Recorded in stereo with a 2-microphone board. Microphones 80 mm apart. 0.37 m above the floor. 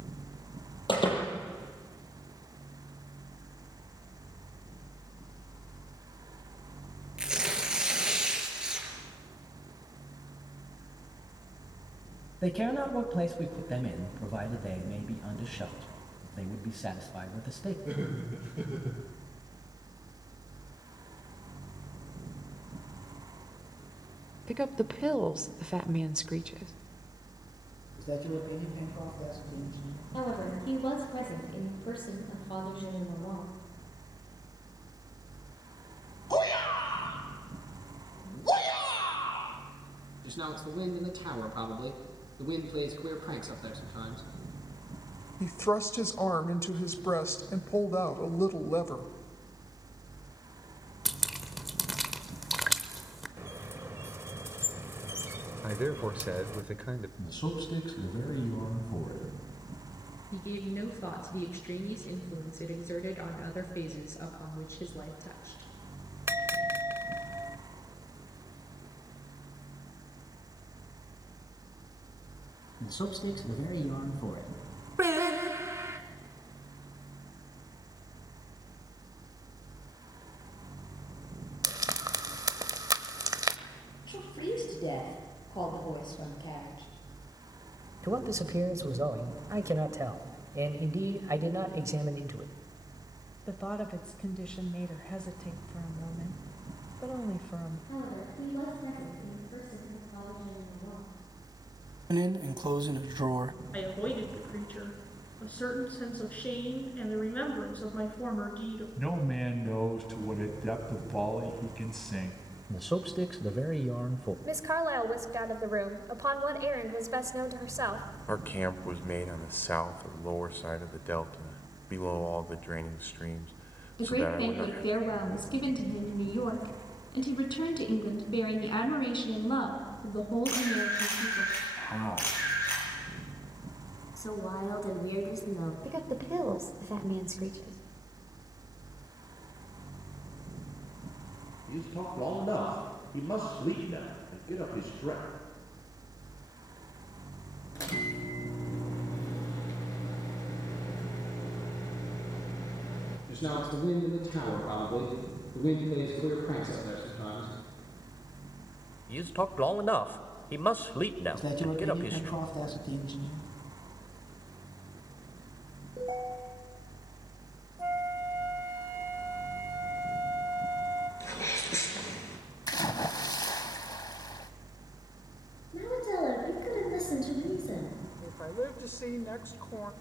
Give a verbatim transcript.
They care not what place we put them in, provided they may be under shelter. They would be satisfied with a stake. Pick up the pills, the fat man screeches. Is that your opinion, Pencroft? However, he was present in the person of Father Gillenormand. Just now it's the wind in the tower, probably. The wind plays queer pranks up there sometimes. He thrust his arm into his breast and pulled out a little lever. I therefore said, with a kind of... The soap sticks, the very yarn for it. He gave no thought to the extraneous influence it exerted on other phases upon which his life touched. The soap sticks, the very yarn for it. She'll freeze to death, called the voice from the carriage. To what this appearance was owing, I cannot tell, and indeed I did not examine into it. The thought of its condition made her hesitate for a moment, but only for a moment. However, he was present in the person of Father Gillenormand. In and closing a drawer. I avoided the creature, a certain sense of shame and the remembrance of my former deed. No man knows to what a depth of folly he can sink. And the soap sticks, the very yarn full. Miss Carlyle whisked out of the room, upon what errand was best known to herself. Our camp was made on the south or lower side of the delta, below all the draining streams. The so great banquet farewell was given to him in New York, and he returned to England bearing the admiration and love of the whole American people. Wow. So wild and weird was the note. Pick up the pills, the fat man screeches. He's talked long enough. He must sleep now and get up his strength. Just now it's the wind in the tower, probably. The wind plays queer pranks up there sometimes. He has talked long enough. He must sleep now and get up his strength. See next corner.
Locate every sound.
0.9 s a door slam: 70° left (ahead or behind), 6.5 m
7.2 s tearing paper: 10° right (ahead or behind), 4 m
12.4 s a man speaking: 5° left (ahead or behind), 2 m
17.9 s laughter: 15° right (ahead or behind), 9 m
24.5 s a woman speaking: 10° right (ahead or behind), 0.9 m
28.0 s a man speaking: 55° left (ahead or behind), 6.5 m
30.1 s a woman speaking: 80° left, 8.5 m
36.3 s a shout: 60° left (ahead or behind), 3 m
40.2 s a man speaking: 65° right (ahead or behind), 3.5 m
45.4 s a woman speaking: 35° left (ahead or behind), 1.3 m
51.0 s dripping: centre (ahead or behind), 0.9 m
53.4 s a squeak: 30° right (ahead or behind), 0.8 m
55.6 s a man speaking: 15° right (ahead or behind), 1.0 m
57.2 s a man speaking: 60° left (ahead or behind), 3 m
60.3 s a woman speaking: 30° left (ahead or behind), 5 m
66.3 s a bell: 30° right (ahead or behind), 0.5 m
72.8 s a man speaking: 60° left (ahead or behind), 3 m
75.0 s singing: 35° right (ahead or behind), 1.4 m
81.6 s frying: 50° right (ahead or behind), 0.8 m
84.0 s a woman speaking: 65° left (ahead or behind), 7.5 m
88.0 s a man speaking: 40° right (ahead or behind), 1.8 m
93.5 s a woman speaking: 10° left (ahead or behind), 1.2 m
97.9 s a woman speaking: 75° left (ahead or behind), 7 m
102.1 s a drawer: 60° right (ahead or behind), 0.6 m
103.7 s a woman speaking: 20° left (ahead or behind), 5 m
109.0 s a man speaking: 5° left (ahead or behind), 2.5 m
112.7 s a man speaking: centre (ahead or behind), 1.1 m
114.5 s a woman speaking: 40° right (ahead or behind), 1.6 m
118.3 s a man speaking: 25° left (ahead or behind), 1.0 m
124.0 s a woman speaking: 75° left (ahead or behind), 3.5 m
130.4 s a camera shutter: 30° left (ahead or behind), 9.5 m
131.8 s a man speaking: 25° left (ahead or behind), 2 m
134.2 s a woman speaking: 45° left (ahead or behind), 4 m
135.8 s a woman speaking: 35° right (ahead or behind), 1.6 m
141.7 s a man speaking: 45° left (ahead or behind), 5.5 m
147.8 s a microwave: 40° left (ahead or behind), 4.5 m
153.3 s a man speaking: 50° left (ahead or behind), 6.5 m
159.1 s a man speaking: 25° left (ahead or behind), 1.2 m
161.3 s a man speaking: 65° left (ahead or behind), 3 m
166.0 s a ringtone: 80° right, 3.5 m
167.8 s a flute: 30° right (ahead or behind), 2.0 m
171.2 s a sneeze: 35° left (ahead or behind), 5.5 m
172.7 s a splash: 50° left (ahead or behind), 0.8 m
175.7 s a woman speaking: 55° left (ahead or behind), 7.5 m
178.2 s a woman speaking: 30° left (ahead or behind), 1.3 m